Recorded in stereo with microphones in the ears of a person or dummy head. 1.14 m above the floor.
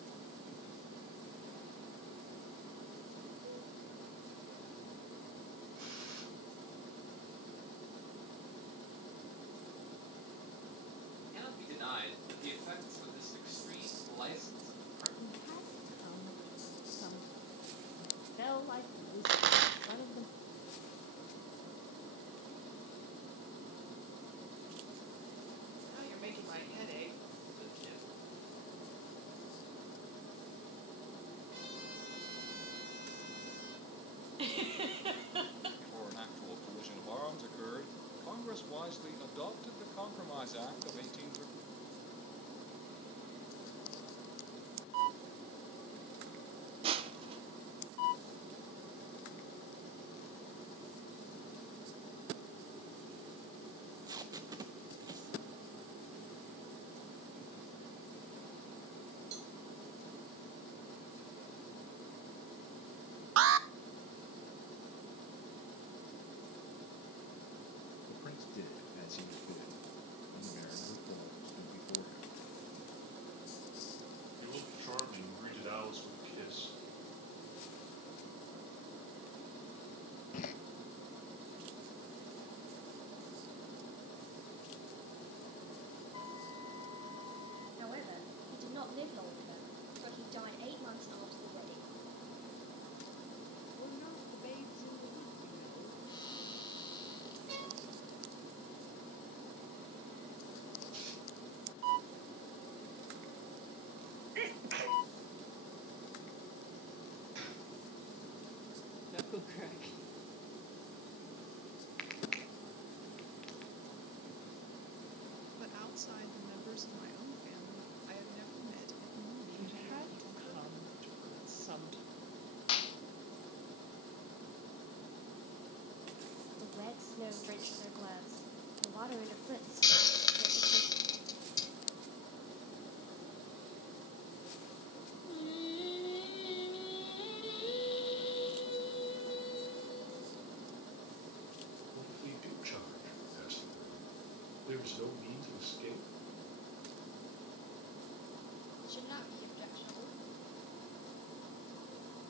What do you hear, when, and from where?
3.4 s a cowbell: 75° right (ahead or behind), 4 m
5.8 s a gunshot: 60° right (ahead or behind), 4.5 m
11.3 s a man speaking: 45° right (ahead or behind), 6.5 m
15.2 s a woman speaking: 55° left (ahead or behind), 0.7 m
19.2 s a rattle: 55° right (ahead or behind), 0.8 m
25.9 s a man speaking: 70° right (ahead or behind), 4 m
31.5 s a trumpet: 55° right (ahead or behind), 5.5 m
34.4 s a giggle: 25° right (ahead or behind), 1.9 m
35.8 s a man speaking: 5° left (ahead or behind), 1.9 m
46.8 s crushing: 30° right (ahead or behind), 0.8 m
53.8 s tape being pulled: 20° right (ahead or behind), 0.6 m
59.3 s a cowbell: 55° right (ahead or behind), 2 m
63.4 s an alarm: 70° right (ahead or behind), 0.8 m
68.1 s a man speaking: 55° left (ahead or behind), 0.9 m
74.4 s a man speaking: 25° right (ahead or behind), 4 m
80.3 s a door slam: 45° left (ahead or behind), 0.8 m
86.1 s a flute: 85° left, 1.4 m
87.8 s a man speaking: 30° right (ahead or behind), 2 m
93.8 s a woman speaking: 40° left (ahead or behind), 0.6 m
96.1 s a cupboard door: 20° left (ahead or behind), 1.1 m
97.5 s a violin: 60° right (ahead or behind), 4.5 m
100.9 s tearing paper: 80° right, 6.5 m
104.3 s a sneeze: 55° right (ahead or behind), 1.2 m
107.3 s a gunshot: 65° right (ahead or behind), 6.5 m
109.1 s a crack: 5° left (ahead or behind), 1.8 m
115.6 s a woman speaking: 50° right (ahead or behind), 1.0 m
119.5 s a woman speaking: 40° right (ahead or behind), 1.2 m
122.7 s a clap: 30° left (ahead or behind), 0.6 m
126.6 s a woman speaking: 15° right (ahead or behind), 1.7 m
129.8 s a hiss: 20° left (ahead or behind), 0.9 m
135.2 s singing: 30° left (ahead or behind), 1.6 m
141.9 s a man speaking: 80° right, 5 m
148.8 s a woman speaking: 20° left (ahead or behind), 2.5 m